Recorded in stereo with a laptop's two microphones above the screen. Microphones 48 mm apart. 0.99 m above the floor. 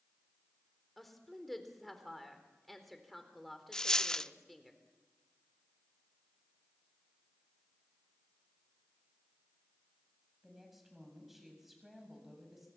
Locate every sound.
1.0 s a woman speaking: 5° left (ahead or behind), 4 m
3.7 s a dropped coin: 15° left (ahead or behind), 0.6 m
10.4 s a woman speaking: 5° right (ahead or behind), 8 m